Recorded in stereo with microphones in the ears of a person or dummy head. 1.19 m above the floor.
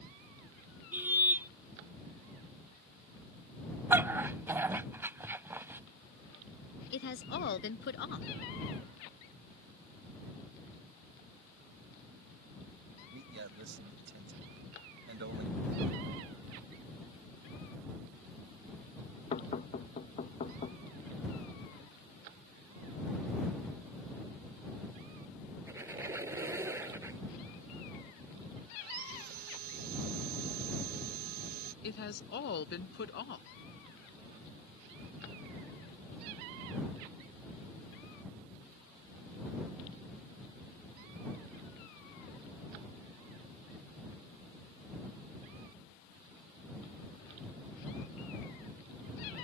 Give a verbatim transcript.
It has all been put off. Yeah, listen intently. And only... It has all been put off.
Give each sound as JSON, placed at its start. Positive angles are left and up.
{"t": 0.9, "sound": "a car horn", "side_deg": -10}
{"t": 3.9, "sound": "a dog barking", "side_deg": -10}
{"t": 6.9, "sound": "a woman speaking", "side_deg": 60}
{"t": 13.1, "sound": "a man speaking", "side_deg": -60}
{"t": 19.3, "sound": "knocking", "side_deg": 40}
{"t": 25.7, "sound": "a squeak", "side_deg": -10}
{"t": 28.8, "sound": "sawing", "side_deg": -60}
{"t": 31.8, "sound": "a woman speaking", "side_deg": 60}